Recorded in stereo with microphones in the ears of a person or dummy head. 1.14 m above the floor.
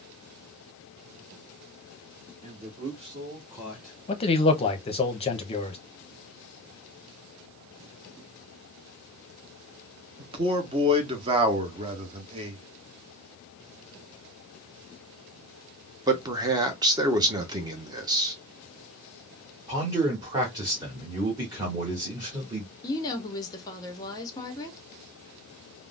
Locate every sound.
2.4 s a man speaking: 40° right (ahead or behind), 1.8 m; by 3.9 s 10° left (ahead or behind), 0.8 m
4.1 s a man speaking: 30° left (ahead or behind), 0.6 m
10.2 s a man speaking: 25° right (ahead or behind), 0.8 m
16.1 s a man speaking: 20° right (ahead or behind), 0.7 m
19.7 s a man speaking: 20° right (ahead or behind), 1.2 m
22.8 s a woman speaking: 25° left (ahead or behind), 0.7 m